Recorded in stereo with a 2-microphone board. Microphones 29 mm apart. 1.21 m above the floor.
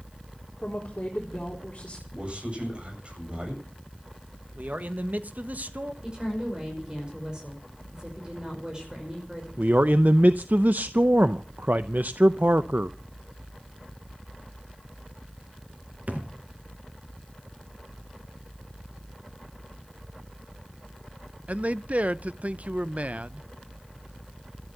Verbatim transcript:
from a plated belt or sus- Was such an act right? We are in the midst of the storm. He turned away and began to whistle, as if he did not wish for any further... We are in the midst of the storm, cried Mister Parker. And they dared to think you were mad.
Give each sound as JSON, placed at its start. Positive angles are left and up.
{"t": 0.6, "sound": "a woman speaking", "side_deg": 35, "distance_m": 4.5}
{"t": 2.1, "sound": "a man speaking", "side_deg": -40, "distance_m": 7.5}
{"t": 4.5, "sound": "a man speaking", "side_deg": -70, "distance_m": 1.5}
{"t": 6.0, "sound": "a woman speaking", "side_deg": -25, "distance_m": 5.0}
{"t": 9.6, "sound": "a man speaking", "side_deg": -80, "distance_m": 0.6}
{"t": 16.1, "sound": "a thud", "side_deg": -70, "distance_m": 3.0}
{"t": 21.5, "sound": "a man speaking", "side_deg": -55, "distance_m": 0.6}